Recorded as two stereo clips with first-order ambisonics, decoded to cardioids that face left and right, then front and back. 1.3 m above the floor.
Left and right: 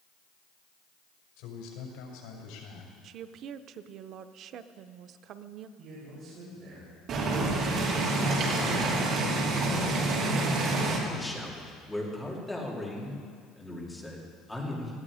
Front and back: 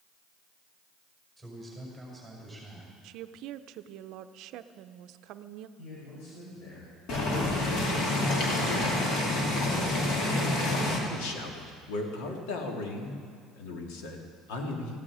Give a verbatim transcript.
So we stepped outside the shack. She appeared to be a large ship and was coming in. He had no sleep there. He shouted, "Where art thou, Ring?" And the ring said, "I am he."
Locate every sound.
1.4 s a man speaking: 85° left, 6 m
3.0 s a woman speaking: 140° right, 0.6 m
5.8 s a man speaking: 35° right, 7.5 m
7.1 s boiling: 40° right, 3 m
11.1 s a man speaking: 5° left, 2.5 m